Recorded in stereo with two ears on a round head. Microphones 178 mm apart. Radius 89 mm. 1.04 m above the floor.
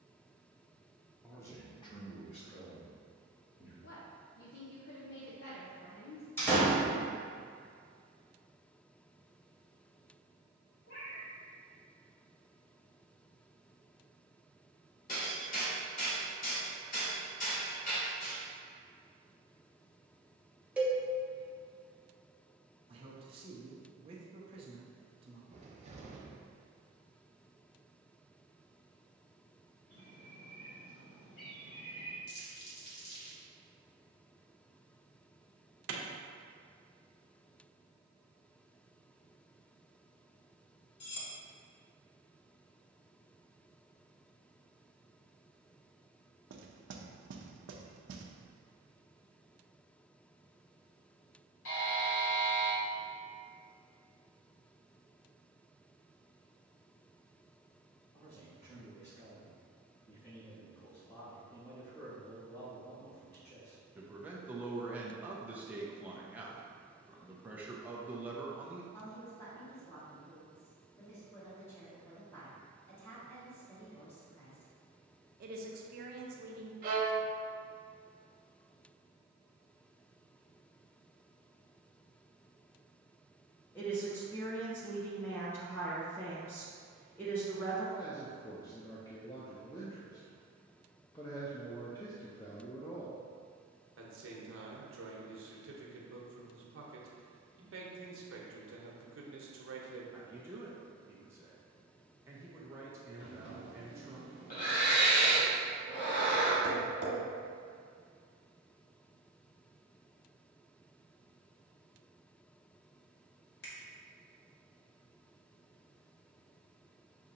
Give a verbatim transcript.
I was trying to describe. What? You think you could have made it better for him? I hope to see you with your prisoner tomorrow. I was trying to describe. If any had been close by, they might have heard a low growl rumble from his chest. To prevent the lower end of the steak flying out, turn the pressure of the lever on the... While he was buttoning his walking boots, with his foot on the chair before the fire, a tap and a steady voice surprised him. It is experience leading... It is experience leading man to higher things. It is the revel... has, of course, an archaeological interest, but has no artistic value at all. At the same time, drawing the certificate book from his pocket, he begged the inspector to have the goodness to write it out. How do you do it? He would say. And he would write in and out and chunk.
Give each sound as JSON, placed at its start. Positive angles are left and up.
{"t": 1.2, "sound": "a man speaking", "side_deg": 5, "distance_m": 0.8}
{"t": 3.8, "sound": "a woman speaking", "side_deg": 55, "distance_m": 0.7}
{"t": 6.4, "sound": "a door slam", "side_deg": 10, "distance_m": 1.0}
{"t": 10.9, "sound": "a cat meowing", "side_deg": 60, "distance_m": 1.5}
{"t": 15.1, "sound": "hammering", "side_deg": 45, "distance_m": 1.5}
{"t": 20.8, "sound": "a cowbell", "side_deg": -5, "distance_m": 0.7}
{"t": 22.9, "sound": "a man speaking", "side_deg": -30, "distance_m": 0.7}
{"t": 25.5, "sound": "a cupboard door", "side_deg": -30, "distance_m": 0.9}
{"t": 29.9, "sound": "a bird", "side_deg": 55, "distance_m": 1.9}
{"t": 32.3, "sound": "crumpling", "side_deg": 60, "distance_m": 1.2}
{"t": 35.9, "sound": "a clap", "side_deg": -70, "distance_m": 0.7}
{"t": 41.0, "sound": "cutlery clinking", "side_deg": 55, "distance_m": 0.7}
{"t": 46.5, "sound": "knocking", "side_deg": -65, "distance_m": 0.5}
{"t": 51.6, "sound": "a buzzer", "side_deg": 75, "distance_m": 1.7}
{"t": 58.1, "sound": "a man speaking", "side_deg": 35, "distance_m": 2.0}
{"t": 64.0, "sound": "a man speaking", "side_deg": -10, "distance_m": 0.6}
{"t": 68.9, "sound": "a woman speaking", "side_deg": 10, "distance_m": 1.3}
{"t": 75.4, "sound": "a woman speaking", "side_deg": -50, "distance_m": 0.6}
{"t": 76.8, "sound": "a violin", "side_deg": -45, "distance_m": 0.8}
{"t": 83.8, "sound": "a woman speaking", "side_deg": 10, "distance_m": 0.8}
{"t": 88.0, "sound": "a man speaking", "side_deg": 20, "distance_m": 0.5}
{"t": 94.0, "sound": "a man speaking", "side_deg": -70, "distance_m": 1.0}
{"t": 100.1, "sound": "a man speaking", "side_deg": -15, "distance_m": 0.6}
{"t": 103.2, "sound": "breathing", "side_deg": 40, "distance_m": 1.3}
{"t": 106.6, "sound": "tapping", "side_deg": -60, "distance_m": 1.2}
{"t": 113.6, "sound": "a finger snap", "side_deg": 60, "distance_m": 0.9}